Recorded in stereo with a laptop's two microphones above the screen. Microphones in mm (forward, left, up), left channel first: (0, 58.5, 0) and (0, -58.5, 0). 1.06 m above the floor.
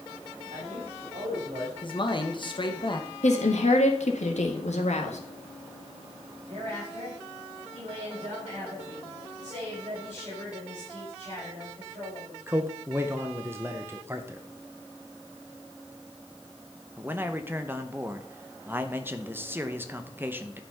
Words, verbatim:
His mind strayed back. His inherited cupidity was aroused. Thereafter, he lay in dumb apathy, save that he shivered and his teeth chattered uncontrollably. Cope went on with his letter to Arthur. When I returned on board, I mentioned this serious complication to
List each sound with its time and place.
0.5 s a man speaking: 70° right (ahead or behind), 3.5 m
1.8 s a man speaking: 40° left (ahead or behind), 1.2 m
3.2 s a woman speaking: 70° left (ahead or behind), 1.6 m
6.5 s a woman speaking: 45° right (ahead or behind), 5.5 m
12.5 s a man speaking: 20° right (ahead or behind), 0.6 m
17.0 s a man speaking: 20° right (ahead or behind), 0.8 m